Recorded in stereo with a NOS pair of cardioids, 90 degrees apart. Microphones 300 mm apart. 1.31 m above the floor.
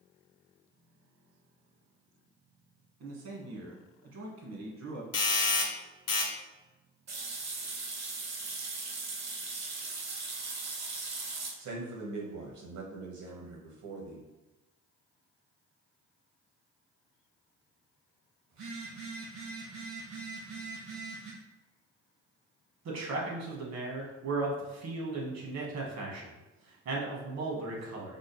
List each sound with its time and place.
3.0 s a man speaking: 60° right, 1.4 m
5.1 s a doorbell: 55° left, 1.0 m
7.1 s a running tap: 60° right, 1.1 m
11.6 s a man speaking: 65° right, 1.3 m
18.5 s a phone buzzing: 65° right, 1.7 m
22.9 s a man speaking: 60° right, 1.3 m